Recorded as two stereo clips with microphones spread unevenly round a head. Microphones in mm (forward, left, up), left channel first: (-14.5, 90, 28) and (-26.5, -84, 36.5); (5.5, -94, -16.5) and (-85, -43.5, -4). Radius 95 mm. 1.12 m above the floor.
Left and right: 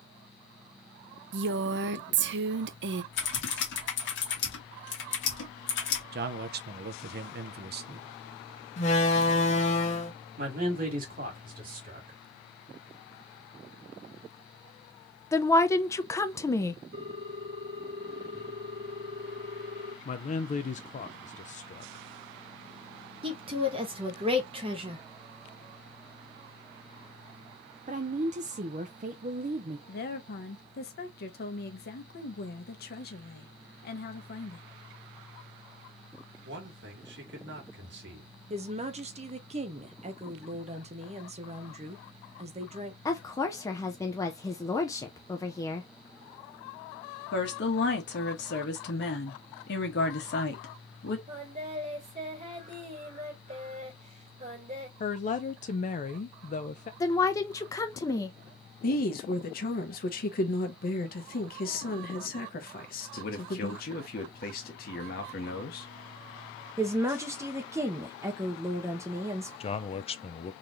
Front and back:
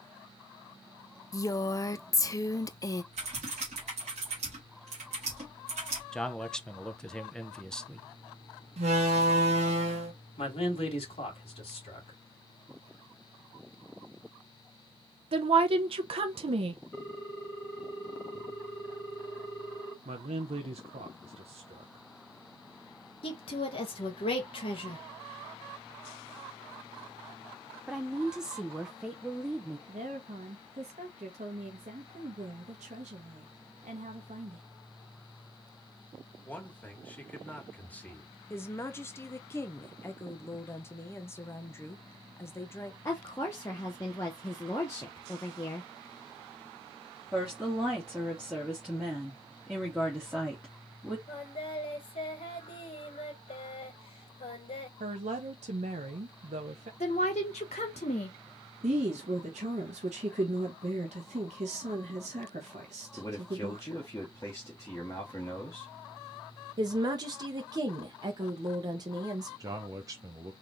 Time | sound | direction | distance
1.3 | a woman speaking | 80° right | 0.5 m
3.1 | typing on a keyboard | 100° left | 1.3 m
6.1 | a man speaking | 105° right | 0.7 m
8.8 | a door slam | 135° left | 1.1 m
10.4 | a man speaking | 50° right | 2 m
15.3 | a woman speaking | 150° left | 0.6 m
16.9 | a ringtone | 115° right | 1.7 m
20.1 | a man speaking | 120° left | 0.6 m
23.2 | a woman speaking | 35° right | 1.2 m
27.9 | a woman speaking | 120° right | 0.5 m
29.9 | a woman speaking | 110° left | 1.2 m
36.4 | a man speaking | 100° right | 1.9 m
38.5 | a woman speaking | 65° right | 0.8 m
43.0 | a woman speaking | 25° left | 0.7 m
47.3 | a woman speaking | 65° left | 1.5 m
51.3 | singing | 40° right | 2 m
55.0 | a woman speaking | 130° left | 0.5 m
57.0 | a woman speaking | 15° left | 0.7 m
58.8 | a woman speaking | 115° left | 1.2 m
63.2 | a man speaking | 45° left | 1.2 m
66.8 | a woman speaking | 165° right | 0.8 m
69.6 | a man speaking | 95° left | 0.6 m